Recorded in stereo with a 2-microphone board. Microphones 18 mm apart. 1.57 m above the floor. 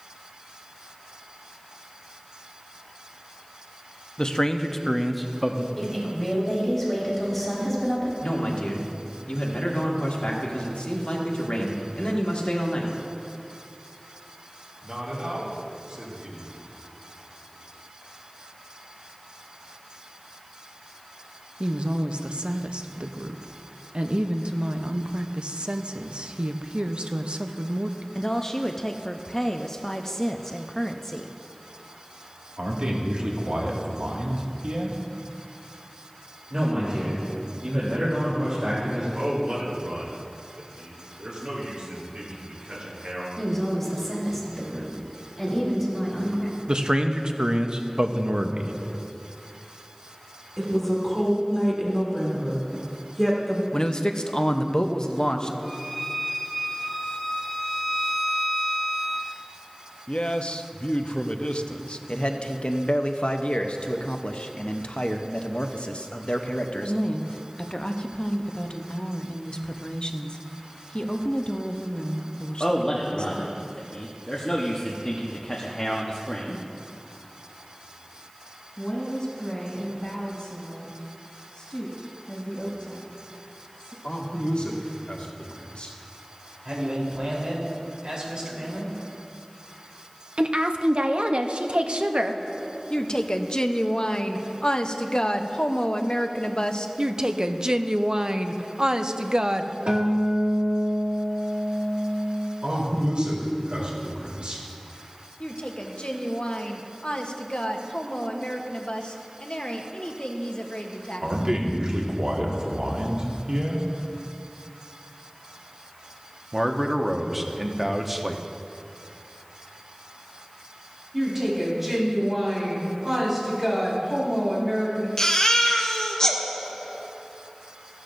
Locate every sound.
4.2 s a man speaking: 45° left (ahead or behind), 0.7 m; by 5.7 s 15° right (ahead or behind), 0.9 m
5.8 s a woman speaking: 5° left (ahead or behind), 4.5 m
8.2 s a man speaking: 85° left, 1.8 m
14.8 s a man speaking: 55° right (ahead or behind), 2.5 m
21.6 s a woman speaking: 75° right (ahead or behind), 0.7 m
28.1 s a woman speaking: 25° left (ahead or behind), 0.5 m
32.6 s a man speaking: 75° right (ahead or behind), 2 m
36.5 s a man speaking: 55° right (ahead or behind), 3.5 m
39.1 s a man speaking: 60° right (ahead or behind), 3.5 m
43.4 s a woman speaking: 10° left (ahead or behind), 3.5 m
46.7 s a man speaking: 55° right (ahead or behind), 0.8 m
50.6 s a woman speaking: 5° left (ahead or behind), 2 m
53.7 s a man speaking: 45° left (ahead or behind), 0.7 m
55.6 s a violin: 20° left (ahead or behind), 2.5 m
60.1 s a man speaking: 75° left (ahead or behind), 0.7 m
62.1 s a man speaking: 80° left, 0.8 m
66.8 s a woman speaking: 60° left (ahead or behind), 0.7 m
72.6 s a man speaking: 40° left (ahead or behind), 1.0 m
78.8 s a woman speaking: 45° left (ahead or behind), 4.5 m
84.0 s a man speaking: 85° left, 1.8 m
86.7 s a man speaking: 55° right (ahead or behind), 3.5 m
90.4 s a woman speaking: 75° right (ahead or behind), 0.8 m
92.9 s a woman speaking: 50° left (ahead or behind), 0.7 m
97.0 s a woman speaking: 40° right (ahead or behind), 0.6 m
99.9 s a guitar: 80° right, 2.5 m
102.6 s a man speaking: 70° right (ahead or behind), 4 m
105.4 s a woman speaking: 75° left (ahead or behind), 1.0 m
111.2 s a man speaking: 50° right (ahead or behind), 1.8 m
116.5 s a man speaking: 10° right (ahead or behind), 0.9 m
121.1 s a woman speaking: 15° right (ahead or behind), 4.5 m
125.2 s a baby crying: 40° left (ahead or behind), 1.2 m